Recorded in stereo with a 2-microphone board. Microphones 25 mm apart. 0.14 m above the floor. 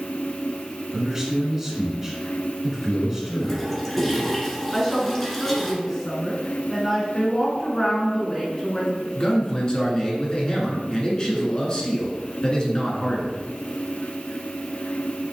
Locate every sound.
0.9 s a man speaking: 15° right (ahead or behind), 1.3 m
3.4 s a toilet flushing: 15° left (ahead or behind), 1.2 m
4.7 s a woman speaking: centre (ahead or behind), 1.7 m
7.1 s a woman speaking: 30° left (ahead or behind), 1.5 m
9.2 s a man speaking: 40° left (ahead or behind), 1.3 m